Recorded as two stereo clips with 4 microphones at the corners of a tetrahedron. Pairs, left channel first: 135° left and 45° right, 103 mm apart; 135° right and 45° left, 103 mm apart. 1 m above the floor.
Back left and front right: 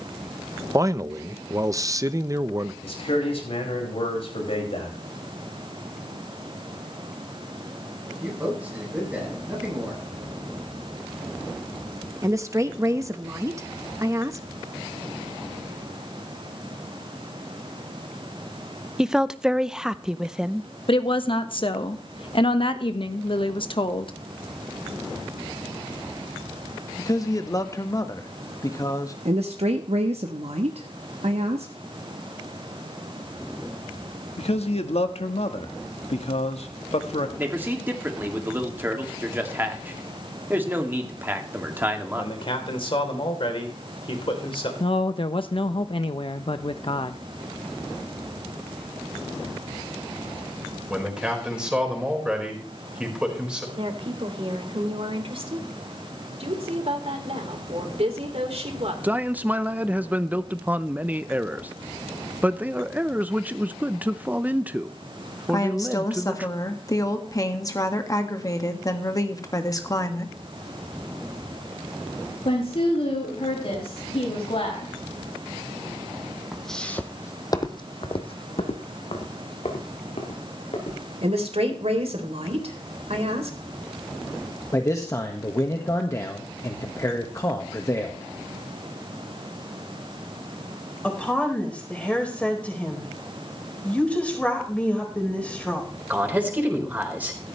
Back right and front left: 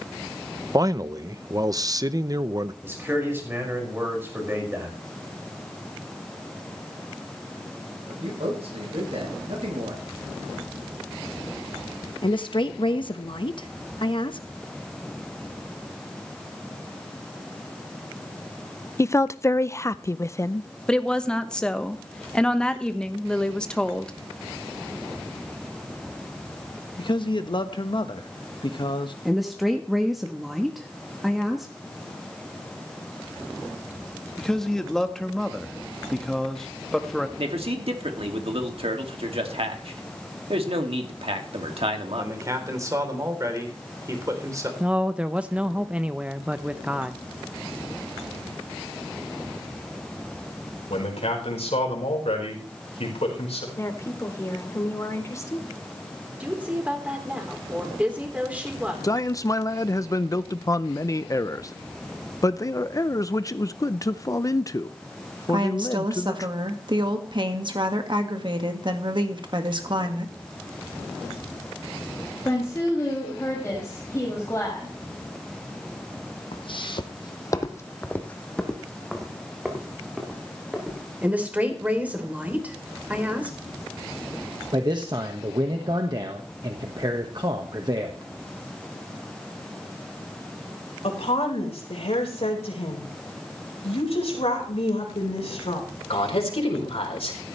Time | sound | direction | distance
0.7 | a man speaking | straight ahead | 0.7 m
2.8 | a man speaking | 110° left | 5.5 m
8.1 | a man speaking | 30° left | 9.5 m
12.2 | a woman speaking | 105° right | 1.2 m
19.0 | a woman speaking | 120° right | 0.5 m
20.9 | a woman speaking | 145° left | 1.2 m
27.0 | a man speaking | 170° right | 1.3 m
29.2 | a woman speaking | 45° right | 1.1 m
34.4 | a man speaking | 140° left | 1.4 m
37.4 | a man speaking | 25° left | 2.5 m
42.2 | a man speaking | 100° left | 3.5 m
44.8 | a man speaking | 120° left | 0.6 m
50.9 | a man speaking | 125° right | 4.5 m
53.8 | a woman speaking | 75° right | 2.5 m
56.4 | a woman speaking | 30° right | 3.5 m
59.0 | a man speaking | 105° right | 0.6 m
65.5 | a woman speaking | 80° left | 1.7 m
72.5 | a woman speaking | 160° left | 6 m
76.5 | footsteps | 135° right | 1.8 m
81.2 | a woman speaking | 30° right | 3.5 m
84.7 | a man speaking | 80° left | 1.4 m
91.0 | a woman speaking | 145° right | 4.5 m
96.1 | a man speaking | 120° right | 4 m